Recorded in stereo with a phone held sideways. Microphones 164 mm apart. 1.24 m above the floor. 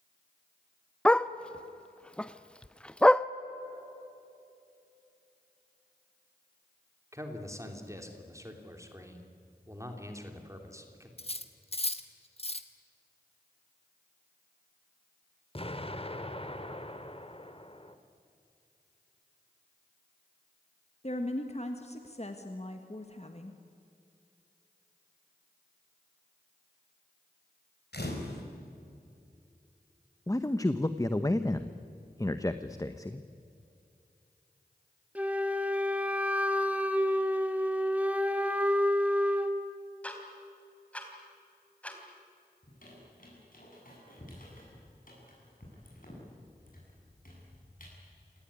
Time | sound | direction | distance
1.1 | a dog barking | 5° left (ahead or behind) | 0.6 m
7.1 | a man speaking | 20° right (ahead or behind) | 3 m
11.2 | cutlery clinking | 40° left (ahead or behind) | 1.4 m
15.6 | an explosion | 35° left (ahead or behind) | 1.5 m
21.0 | a woman speaking | 40° left (ahead or behind) | 1.6 m
27.9 | a camera shutter | 85° left | 4.5 m
30.3 | a man speaking | 20° left (ahead or behind) | 0.8 m
35.1 | a flute | 10° right (ahead or behind) | 1.5 m
40.0 | ticking | 10° left (ahead or behind) | 3 m
42.6 | a squeak | 60° left (ahead or behind) | 8 m